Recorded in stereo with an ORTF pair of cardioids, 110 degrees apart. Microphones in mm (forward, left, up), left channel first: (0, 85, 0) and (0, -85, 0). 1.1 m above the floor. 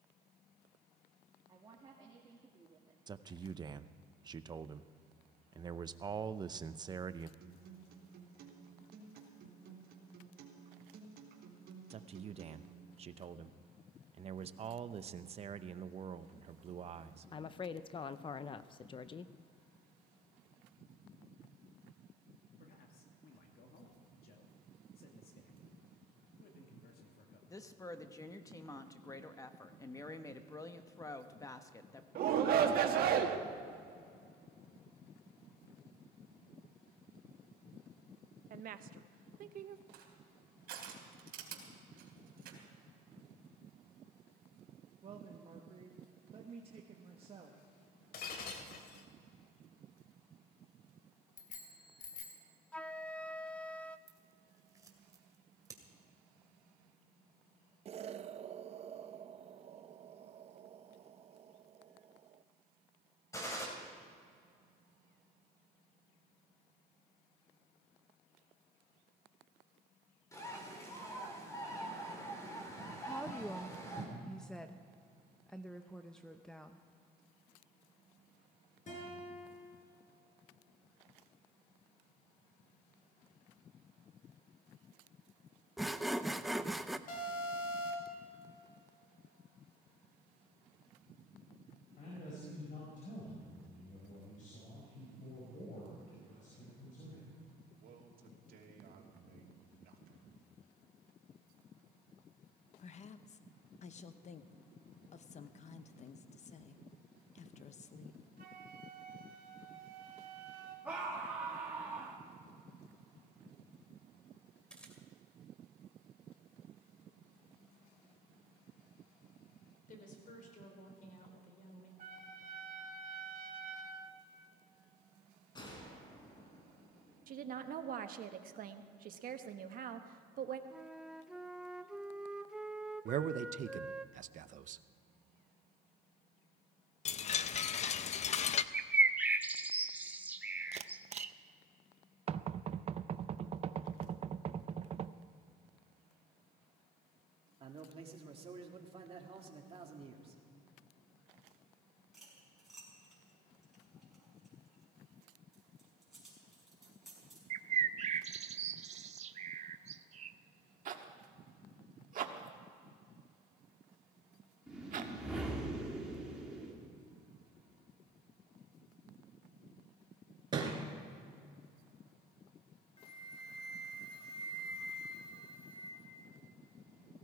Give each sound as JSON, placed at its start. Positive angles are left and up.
{"t": 1.5, "sound": "a woman speaking", "azimuth_deg": -25, "distance_m": 2.0}
{"t": 3.1, "sound": "a man speaking", "azimuth_deg": -25, "distance_m": 0.6}
{"t": 7.4, "sound": "a guitar", "azimuth_deg": -65, "distance_m": 3.5}
{"t": 11.9, "sound": "a man speaking", "azimuth_deg": -35, "distance_m": 0.8}
{"t": 17.3, "sound": "a woman speaking", "azimuth_deg": 30, "distance_m": 0.5}
{"t": 22.6, "sound": "a man speaking", "azimuth_deg": 65, "distance_m": 2.5}
{"t": 27.5, "sound": "a woman speaking", "azimuth_deg": 20, "distance_m": 1.1}
{"t": 32.1, "sound": "a shout", "azimuth_deg": -60, "distance_m": 1.5}
{"t": 38.5, "sound": "a woman speaking", "azimuth_deg": -55, "distance_m": 0.9}
{"t": 39.9, "sound": "crushing", "azimuth_deg": -60, "distance_m": 3.5}
{"t": 45.0, "sound": "a man speaking", "azimuth_deg": -35, "distance_m": 1.4}
{"t": 48.1, "sound": "breaking glass", "azimuth_deg": 70, "distance_m": 2.0}
{"t": 51.4, "sound": "a bicycle bell", "azimuth_deg": 50, "distance_m": 2.0}
{"t": 52.7, "sound": "a flute", "azimuth_deg": 5, "distance_m": 0.5}
{"t": 54.1, "sound": "scissors", "azimuth_deg": -20, "distance_m": 2.0}
{"t": 57.9, "sound": "an explosion", "azimuth_deg": -40, "distance_m": 0.6}
{"t": 63.3, "sound": "a gunshot", "azimuth_deg": 20, "distance_m": 4.0}
{"t": 70.3, "sound": "a bird", "azimuth_deg": 20, "distance_m": 3.5}
{"t": 73.0, "sound": "a woman speaking", "azimuth_deg": 5, "distance_m": 0.7}
{"t": 78.9, "sound": "a guitar", "azimuth_deg": 45, "distance_m": 7.5}
{"t": 85.8, "sound": "sawing", "azimuth_deg": 0, "distance_m": 0.6}
{"t": 87.1, "sound": "an alarm", "azimuth_deg": 55, "distance_m": 3.0}
{"t": 92.0, "sound": "a man speaking", "azimuth_deg": 50, "distance_m": 5.0}
{"t": 97.8, "sound": "a man speaking", "azimuth_deg": -60, "distance_m": 3.0}
{"t": 102.8, "sound": "a woman speaking", "azimuth_deg": 45, "distance_m": 0.9}
{"t": 108.4, "sound": "a flute", "azimuth_deg": -60, "distance_m": 4.0}
{"t": 110.8, "sound": "a scream", "azimuth_deg": -10, "distance_m": 1.9}
{"t": 114.7, "sound": "a camera shutter", "azimuth_deg": 5, "distance_m": 2.0}
{"t": 119.9, "sound": "a woman speaking", "azimuth_deg": 50, "distance_m": 4.5}
{"t": 122.0, "sound": "a trumpet", "azimuth_deg": -55, "distance_m": 4.0}
{"t": 125.5, "sound": "a gunshot", "azimuth_deg": 25, "distance_m": 3.0}
{"t": 127.3, "sound": "a woman speaking", "azimuth_deg": -55, "distance_m": 1.3}
{"t": 130.7, "sound": "a flute", "azimuth_deg": -5, "distance_m": 0.6}
{"t": 133.1, "sound": "a man speaking", "azimuth_deg": -50, "distance_m": 0.6}
{"t": 137.1, "sound": "a chime", "azimuth_deg": 40, "distance_m": 0.5}
{"t": 138.7, "sound": "a bird", "azimuth_deg": -10, "distance_m": 0.8}
{"t": 140.7, "sound": "a camera shutter", "azimuth_deg": -40, "distance_m": 0.6}
{"t": 142.3, "sound": "knocking", "azimuth_deg": -35, "distance_m": 0.5}
{"t": 147.6, "sound": "a man speaking", "azimuth_deg": -35, "distance_m": 2.5}
{"t": 152.1, "sound": "cutlery clinking", "azimuth_deg": 0, "distance_m": 6.0}
{"t": 157.5, "sound": "a bird", "azimuth_deg": -40, "distance_m": 0.5}
{"t": 160.8, "sound": "a zipper", "azimuth_deg": -55, "distance_m": 1.3}
{"t": 164.7, "sound": "a whoosh", "azimuth_deg": -5, "distance_m": 3.5}
{"t": 170.5, "sound": "a thud", "azimuth_deg": -25, "distance_m": 3.0}
{"t": 173.0, "sound": "a flute", "azimuth_deg": 30, "distance_m": 2.5}